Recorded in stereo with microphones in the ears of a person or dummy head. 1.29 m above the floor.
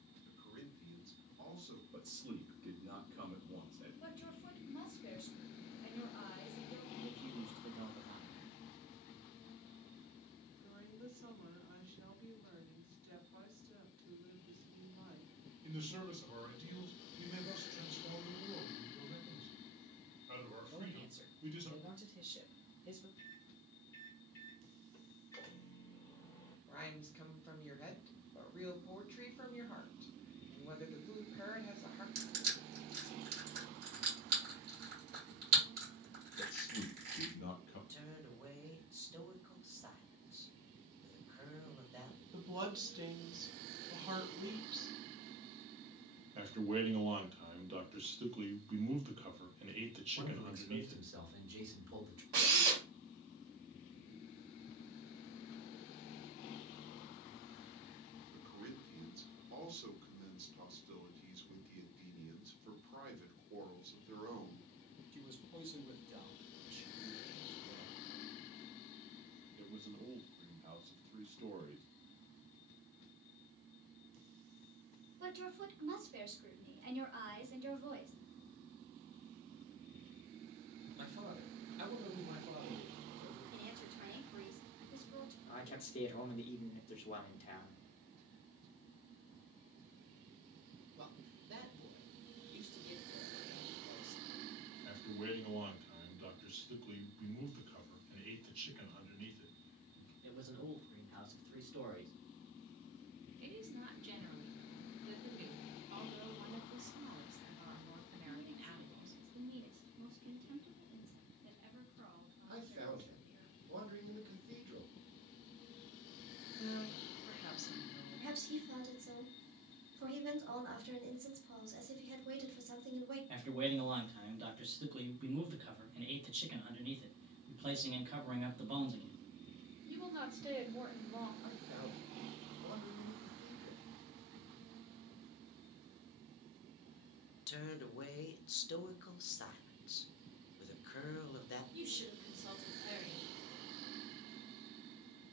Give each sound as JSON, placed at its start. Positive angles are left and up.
{"t": 0.2, "sound": "a man speaking", "side_deg": -70, "distance_m": 1.9}
{"t": 1.9, "sound": "a man speaking", "side_deg": -50, "distance_m": 0.9}
{"t": 4.0, "sound": "a woman speaking", "side_deg": 20, "distance_m": 0.7}
{"t": 7.0, "sound": "a man speaking", "side_deg": -35, "distance_m": 0.7}
{"t": 10.6, "sound": "a woman speaking", "side_deg": -75, "distance_m": 1.8}
{"t": 15.6, "sound": "a man speaking", "side_deg": -30, "distance_m": 1.2}
{"t": 20.7, "sound": "a man speaking", "side_deg": -30, "distance_m": 1.0}
{"t": 23.2, "sound": "a microwave", "side_deg": 15, "distance_m": 0.6}
{"t": 26.7, "sound": "a woman speaking", "side_deg": 10, "distance_m": 0.8}
{"t": 32.1, "sound": "crushing", "side_deg": -40, "distance_m": 2.0}
{"t": 36.4, "sound": "a man speaking", "side_deg": 80, "distance_m": 0.7}
{"t": 37.9, "sound": "a woman speaking", "side_deg": -10, "distance_m": 1.1}
{"t": 42.3, "sound": "a woman speaking", "side_deg": -15, "distance_m": 0.8}
{"t": 46.4, "sound": "a man speaking", "side_deg": -35, "distance_m": 0.7}
{"t": 50.1, "sound": "a man speaking", "side_deg": -80, "distance_m": 2.0}
{"t": 52.3, "sound": "a drill", "side_deg": -55, "distance_m": 1.8}
{"t": 58.3, "sound": "a man speaking", "side_deg": -55, "distance_m": 1.2}
{"t": 65.1, "sound": "a man speaking", "side_deg": -25, "distance_m": 1.0}
{"t": 69.5, "sound": "a man speaking", "side_deg": -35, "distance_m": 0.6}
{"t": 75.2, "sound": "a woman speaking", "side_deg": -55, "distance_m": 1.5}
{"t": 81.0, "sound": "a man speaking", "side_deg": -45, "distance_m": 2.0}
{"t": 83.5, "sound": "a woman speaking", "side_deg": -50, "distance_m": 1.4}
{"t": 85.5, "sound": "a man speaking", "side_deg": 30, "distance_m": 0.6}
{"t": 91.0, "sound": "a man speaking", "side_deg": -60, "distance_m": 1.2}
{"t": 94.8, "sound": "a man speaking", "side_deg": -85, "distance_m": 1.5}
{"t": 100.2, "sound": "a man speaking", "side_deg": -75, "distance_m": 1.8}
{"t": 103.4, "sound": "a woman speaking", "side_deg": -40, "distance_m": 0.6}
{"t": 108.2, "sound": "a woman speaking", "side_deg": -60, "distance_m": 0.6}
{"t": 112.5, "sound": "a man speaking", "side_deg": -45, "distance_m": 1.9}
{"t": 116.6, "sound": "a woman speaking", "side_deg": 40, "distance_m": 0.6}
{"t": 118.2, "sound": "a woman speaking", "side_deg": -85, "distance_m": 2.0}
{"t": 123.3, "sound": "a man speaking", "side_deg": -40, "distance_m": 0.9}
{"t": 129.8, "sound": "a woman speaking", "side_deg": -20, "distance_m": 1.1}
{"t": 131.4, "sound": "a man speaking", "side_deg": -80, "distance_m": 1.5}
{"t": 137.5, "sound": "a woman speaking", "side_deg": 60, "distance_m": 0.5}
{"t": 141.7, "sound": "a woman speaking", "side_deg": -55, "distance_m": 1.1}